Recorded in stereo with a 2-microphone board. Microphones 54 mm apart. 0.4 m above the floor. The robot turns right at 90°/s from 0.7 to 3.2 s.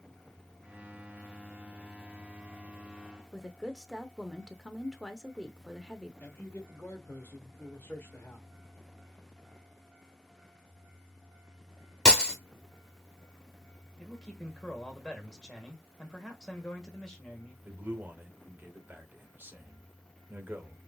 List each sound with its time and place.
3.3 s a woman speaking: 5° right (ahead or behind), 0.8 m
6.2 s a man speaking: 40° left (ahead or behind), 1.2 m
12.1 s breaking glass: 15° left (ahead or behind), 1.7 m
14.0 s a man speaking: 15° left (ahead or behind), 1.3 m
17.6 s a man speaking: 35° right (ahead or behind), 1.0 m